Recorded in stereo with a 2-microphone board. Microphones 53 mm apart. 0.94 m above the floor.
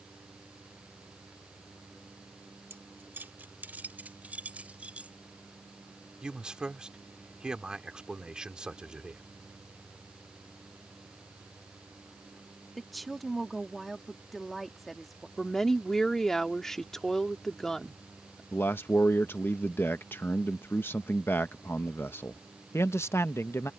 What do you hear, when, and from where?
2.7 s keys jangling: 50° right (ahead or behind); by 5.2 s 20° right (ahead or behind)
6.2 s a man speaking: 15° right (ahead or behind)
12.8 s a woman speaking: centre (ahead or behind)
15.4 s a woman speaking: 10° left (ahead or behind)
18.5 s a man speaking: 45° left (ahead or behind)
22.7 s a man speaking: 50° left (ahead or behind)